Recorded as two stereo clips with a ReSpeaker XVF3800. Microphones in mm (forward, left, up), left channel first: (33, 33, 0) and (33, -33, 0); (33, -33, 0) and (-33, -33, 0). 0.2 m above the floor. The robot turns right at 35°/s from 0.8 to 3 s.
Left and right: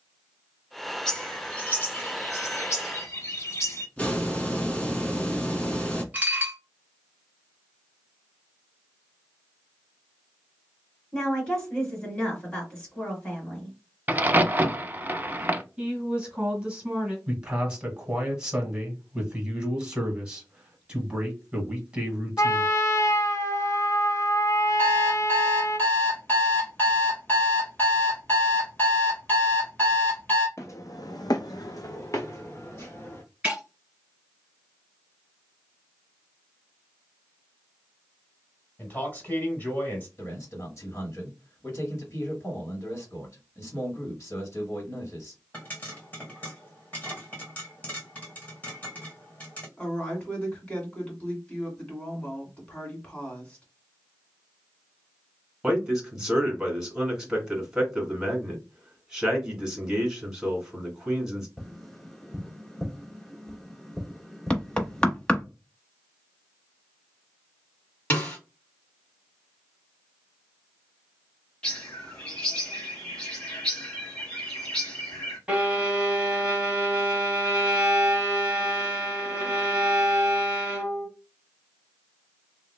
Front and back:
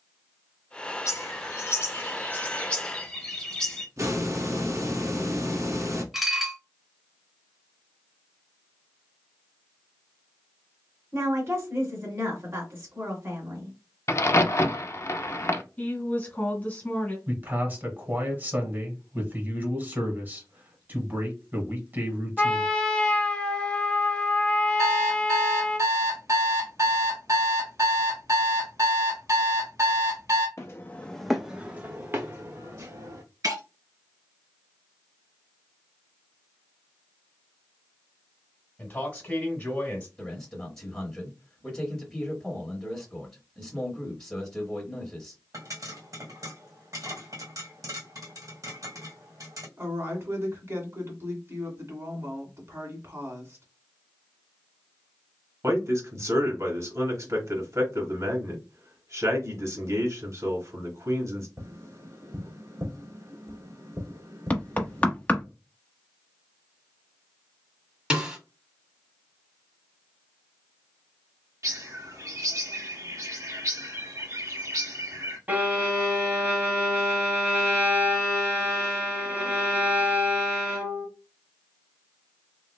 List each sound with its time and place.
1.1 s a bird: 5° left, 1.3 m; by 3.9 s 75° left, 1.3 m
4.0 s a hiss: 160° left, 1.2 m
6.1 s dishes clattering: 100° right, 1.0 m
11.1 s a woman speaking: 155° left, 1.9 m
14.1 s a crack: 35° right, 0.5 m
15.8 s a woman speaking: 35° right, 1.8 m
17.3 s a man speaking: 155° right, 1.4 m
22.4 s a trumpet: 65° left, 0.8 m
24.8 s an alarm clock: 150° left, 2.0 m
30.6 s footsteps: 45° left, 0.7 m; by 33.2 s 145° left, 1.6 m
33.4 s breaking glass: 165° right, 2.0 m
38.8 s a man speaking: 55° left, 1.7 m
40.2 s a man speaking: 75° left, 1.3 m
45.5 s a pop: 155° left, 1.9 m
49.8 s a woman speaking: 155° left, 2.0 m
55.6 s a man speaking: 170° right, 1.8 m
61.6 s tapping: 165° left, 1.8 m
64.5 s knocking: 35° left, 0.9 m
68.1 s a snare drum: 125° left, 1.5 m
71.6 s a bird: 165° left, 1.6 m
75.5 s a violin: 150° right, 1.6 m